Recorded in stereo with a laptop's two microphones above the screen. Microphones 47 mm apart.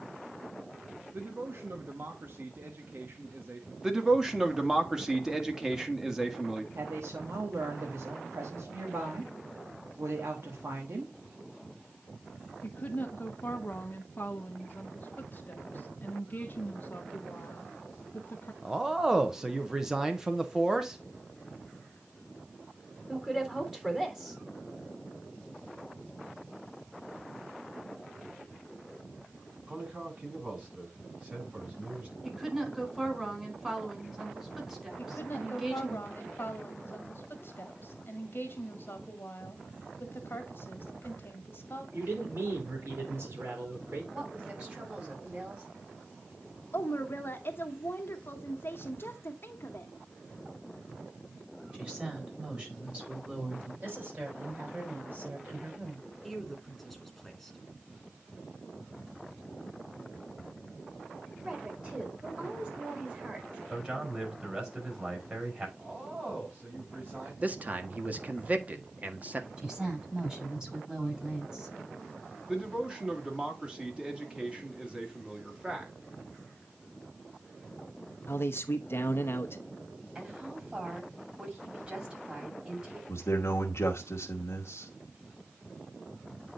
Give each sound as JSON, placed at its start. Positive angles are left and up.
{"t": 1.1, "sound": "a man speaking", "side_deg": -55, "distance_m": 0.9}
{"t": 3.8, "sound": "a man speaking", "side_deg": -10, "distance_m": 1.8}
{"t": 6.8, "sound": "a woman speaking", "side_deg": -75, "distance_m": 1.3}
{"t": 12.6, "sound": "a woman speaking", "side_deg": 40, "distance_m": 1.0}
{"t": 18.6, "sound": "a man speaking", "side_deg": -10, "distance_m": 0.8}
{"t": 23.1, "sound": "a woman speaking", "side_deg": -15, "distance_m": 3.5}
{"t": 29.7, "sound": "a man speaking", "side_deg": -30, "distance_m": 6.5}
{"t": 32.2, "sound": "a woman speaking", "side_deg": -10, "distance_m": 4.5}
{"t": 35.0, "sound": "a woman speaking", "side_deg": 55, "distance_m": 1.6}
{"t": 41.9, "sound": "a man speaking", "side_deg": -60, "distance_m": 3.0}
{"t": 44.1, "sound": "a woman speaking", "side_deg": -25, "distance_m": 5.5}
{"t": 46.7, "sound": "a woman speaking", "side_deg": 50, "distance_m": 1.2}
{"t": 51.7, "sound": "a woman speaking", "side_deg": -25, "distance_m": 5.0}
{"t": 53.8, "sound": "a woman speaking", "side_deg": -40, "distance_m": 6.0}
{"t": 56.2, "sound": "a man speaking", "side_deg": 0, "distance_m": 3.0}
{"t": 61.4, "sound": "a woman speaking", "side_deg": -25, "distance_m": 3.5}
{"t": 63.7, "sound": "a man speaking", "side_deg": -20, "distance_m": 6.5}
{"t": 65.8, "sound": "a man speaking", "side_deg": -40, "distance_m": 5.0}
{"t": 67.4, "sound": "a man speaking", "side_deg": -35, "distance_m": 1.4}
{"t": 69.6, "sound": "a woman speaking", "side_deg": -20, "distance_m": 7.5}
{"t": 72.5, "sound": "a man speaking", "side_deg": -20, "distance_m": 2.5}
{"t": 78.3, "sound": "a man speaking", "side_deg": 55, "distance_m": 0.9}
{"t": 80.2, "sound": "a woman speaking", "side_deg": -20, "distance_m": 7.0}
{"t": 83.1, "sound": "a man speaking", "side_deg": 75, "distance_m": 1.1}